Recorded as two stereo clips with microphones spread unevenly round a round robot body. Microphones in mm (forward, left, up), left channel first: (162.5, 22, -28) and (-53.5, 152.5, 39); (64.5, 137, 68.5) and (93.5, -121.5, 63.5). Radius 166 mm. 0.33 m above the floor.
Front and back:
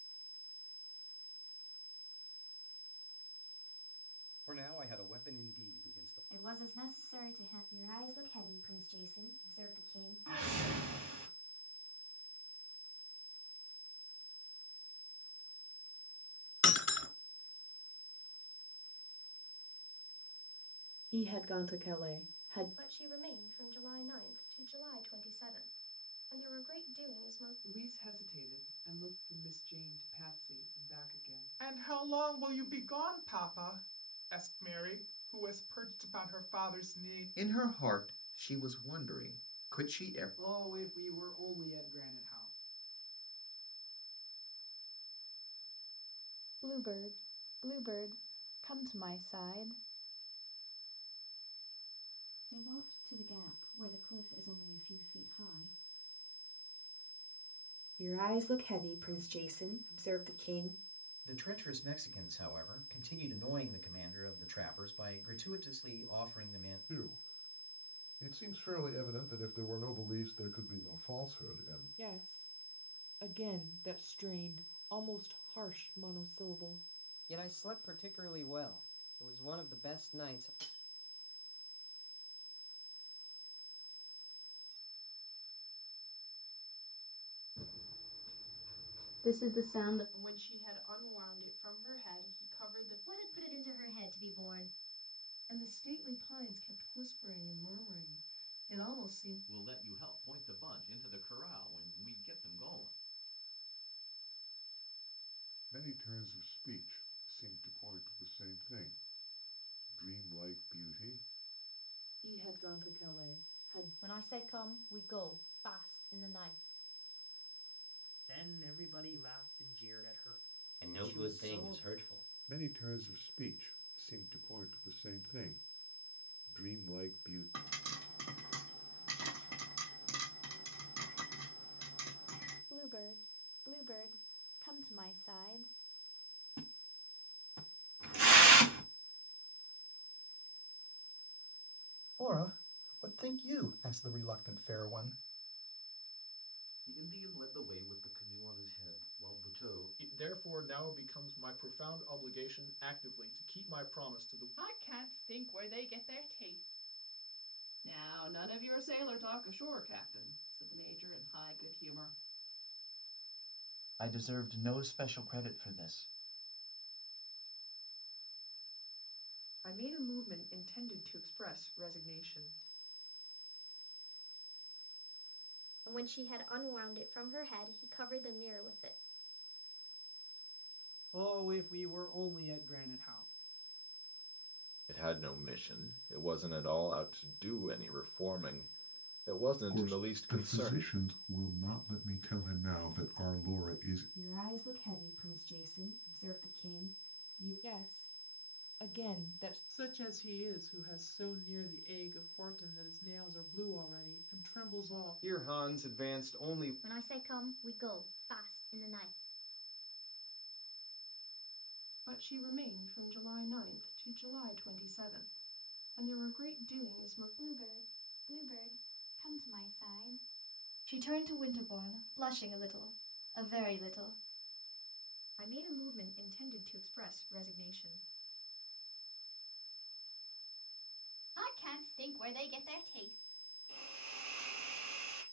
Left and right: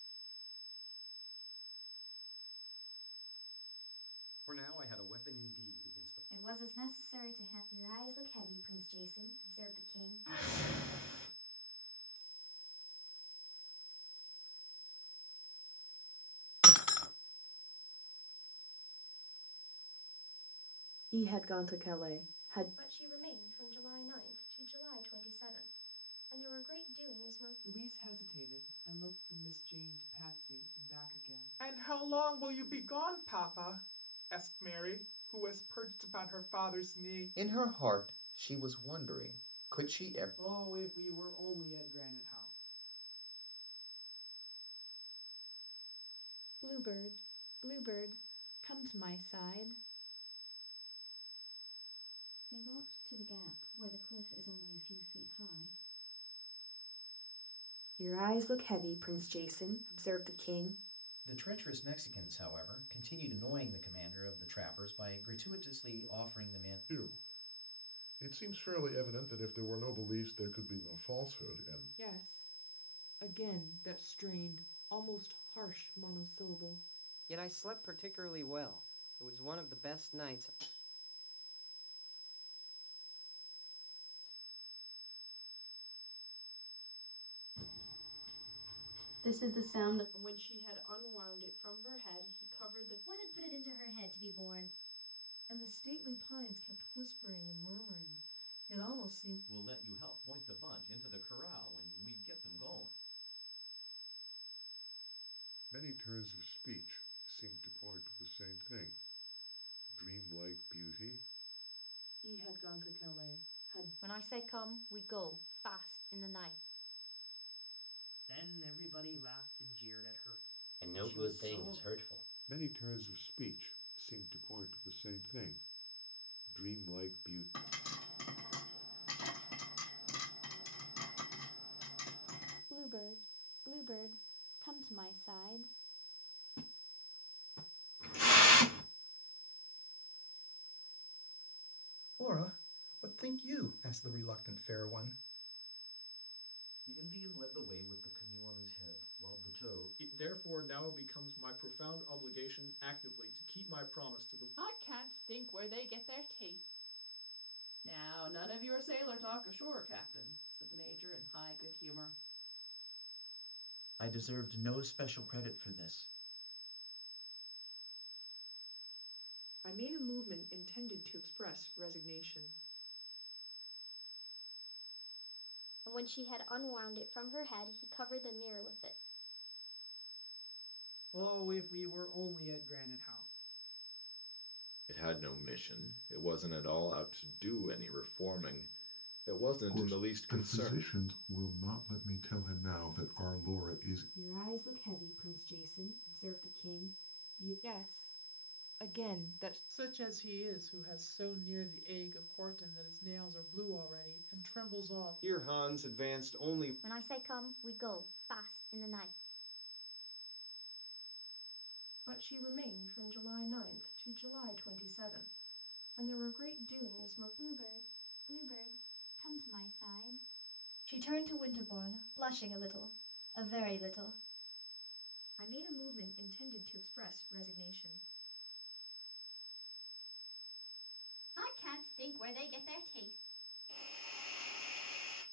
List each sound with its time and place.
4.5 s a man speaking: 90° left, 1.5 m
6.3 s a woman speaking: 150° left, 4.5 m
7.7 s a woman speaking: 155° left, 3 m
10.3 s a whoosh: 145° left, 3 m
16.6 s breaking glass: straight ahead, 2 m
21.1 s a woman speaking: 140° right, 0.9 m
22.8 s a woman speaking: 125° left, 3 m
27.6 s a woman speaking: 140° left, 3.5 m
31.6 s a woman speaking: 175° left, 1.5 m
37.4 s a man speaking: 15° right, 1.5 m
40.4 s a man speaking: 140° left, 3.5 m
46.6 s a woman speaking: 60° left, 1.1 m
52.5 s a woman speaking: 145° left, 3 m
58.0 s a woman speaking: 155° right, 1.1 m
61.2 s a man speaking: 140° left, 5 m
66.9 s a man speaking: 125° right, 1.2 m
72.0 s a woman speaking: 80° left, 1.1 m
77.3 s a man speaking: straight ahead, 1.1 m
80.6 s cutlery clinking: 170° left, 3 m
87.6 s typing on a keyboard: 130° right, 0.9 m
90.1 s a woman speaking: 135° left, 5 m
93.1 s a woman speaking: 165° left, 3.5 m
95.5 s a woman speaking: 155° left, 5 m
99.5 s a man speaking: 155° left, 4 m
105.7 s a man speaking: 80° right, 1.4 m
112.2 s a woman speaking: 145° left, 5 m
114.0 s a woman speaking: 5° left, 1.8 m
118.3 s a man speaking: 145° left, 4 m
120.8 s a man speaking: 165° left, 2.5 m
122.5 s a man speaking: 105° left, 0.8 m
127.5 s a pop: 140° left, 2.5 m
132.7 s a woman speaking: 50° right, 0.8 m
136.6 s a splash: 150° left, 3.5 m
142.2 s a man speaking: 65° left, 1.8 m
146.9 s a man speaking: 135° left, 3.5 m
150.0 s a man speaking: 115° left, 1.5 m
154.6 s a woman speaking: 145° right, 1.0 m
157.8 s a woman speaking: 145° left, 4 m
164.0 s a man speaking: 70° left, 1.7 m
169.6 s a woman speaking: 95° right, 1.5 m
175.9 s a woman speaking: 135° left, 0.9 m
181.1 s a man speaking: 145° left, 1.9 m
184.9 s a man speaking: 65° left, 1.1 m
189.7 s a man speaking: 105° left, 2.5 m
194.2 s a woman speaking: 130° left, 3.5 m
197.6 s a woman speaking: 10° left, 1.6 m
199.7 s a woman speaking: 50° right, 1.4 m
205.2 s a man speaking: 110° right, 1.4 m
206.8 s a woman speaking: 160° right, 1.0 m
212.1 s a woman speaking: 145° left, 4 m
217.4 s a woman speaking: 135° left, 3.5 m
220.9 s a woman speaking: 165° left, 3 m
225.4 s a woman speaking: 145° left, 3 m
231.4 s a woman speaking: 155° left, 2.5 m
233.7 s a hiss: 145° left, 3 m